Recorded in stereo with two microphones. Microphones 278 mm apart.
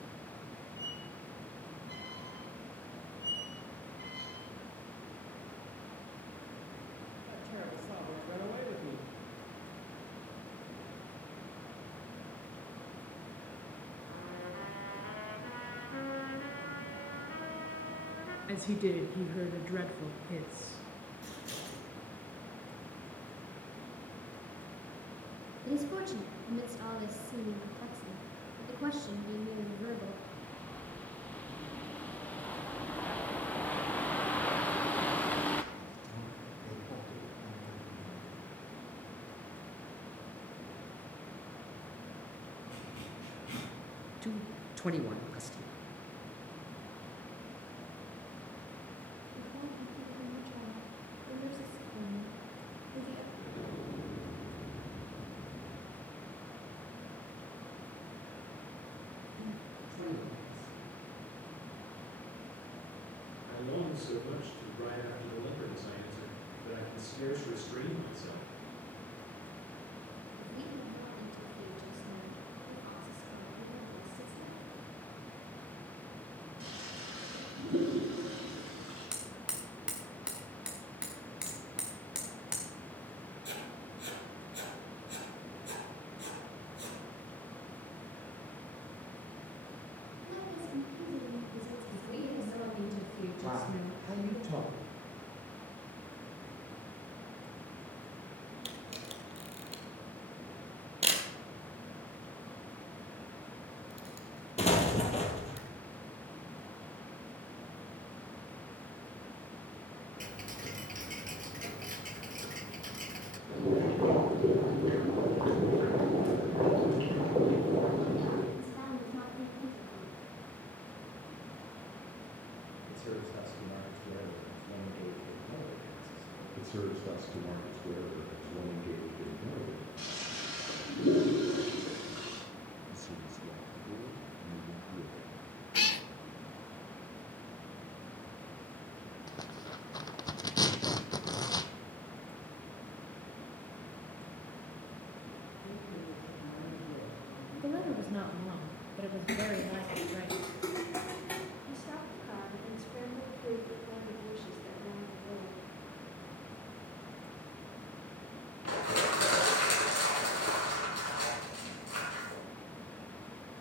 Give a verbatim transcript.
Terrible sovereigns ran away with me. As he did, he heard a dreadful hiss. It is fortunate, amidst all this seeming perplexity, that the question be merely verbal. two twenty-one, Augustine. I long so much to ride after the leopards, I answered, that I can scarce restrain myself. If we had not interfered just now, the answers come to the level sits there. How you talk? It serves us to mark its wearer as one engaged in melody. As soon as you have the door, moving through it. The letter was not long, but it was very light and bright. He stopped the car and scrambled through the crowd of bushes that lined the road.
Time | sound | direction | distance
0.8 | a squeak | 40° left (ahead or behind) | 1.8 m
7.3 | a man speaking | 25° right (ahead or behind) | 2 m
14.1 | a trumpet | 55° left (ahead or behind) | 2 m
18.5 | a woman speaking | 5° left (ahead or behind) | 1.2 m
21.2 | scissors | 65° right (ahead or behind) | 4.5 m
25.7 | a woman speaking | 15° right (ahead or behind) | 1.7 m
30.2 | a bird | 5° left (ahead or behind) | 1.0 m
35.7 | a man speaking | 30° left (ahead or behind) | 4 m
42.7 | a zipper | 60° left (ahead or behind) | 7 m
44.2 | a man speaking | centre (ahead or behind) | 1.6 m
49.4 | a woman speaking | 30° right (ahead or behind) | 3 m
53.4 | an explosion | 15° left (ahead or behind) | 1.1 m
59.3 | a man speaking | 60° right (ahead or behind) | 3.5 m
63.5 | a man speaking | 55° left (ahead or behind) | 6.5 m
70.4 | a woman speaking | 55° right (ahead or behind) | 4 m
76.6 | a toilet flushing | 60° right (ahead or behind) | 3 m
79.1 | hammering | 5° right (ahead or behind) | 3 m
83.5 | writing | 45° right (ahead or behind) | 3.5 m
90.2 | a woman speaking | 45° right (ahead or behind) | 4 m
91.9 | a woman speaking | 45° left (ahead or behind) | 6.5 m
93.4 | a man speaking | 15° right (ahead or behind) | 6.5 m
98.7 | a camera shutter | 25° right (ahead or behind) | 1.8 m
104.6 | an explosion | 25° left (ahead or behind) | 2 m
110.2 | ticking | 30° right (ahead or behind) | 1.1 m
113.5 | boiling | 20° right (ahead or behind) | 7.5 m
118.6 | a woman speaking | 10° left (ahead or behind) | 8 m
122.9 | a man speaking | 45° left (ahead or behind) | 6 m
126.6 | a man speaking | 10° right (ahead or behind) | 3 m
130.0 | a toilet flushing | 80° left | 9.5 m
132.9 | a man speaking | 10° right (ahead or behind) | 1.6 m
135.7 | a cat meowing | 65° left (ahead or behind) | 0.5 m
139.3 | tearing paper | 15° left (ahead or behind) | 0.6 m
145.6 | a man speaking | 50° left (ahead or behind) | 2.5 m
147.6 | a woman speaking | 5° right (ahead or behind) | 2 m
149.3 | footsteps | 45° left (ahead or behind) | 1.2 m
151.7 | a woman speaking | 5° left (ahead or behind) | 5 m
158.7 | crushing | 70° left (ahead or behind) | 3 m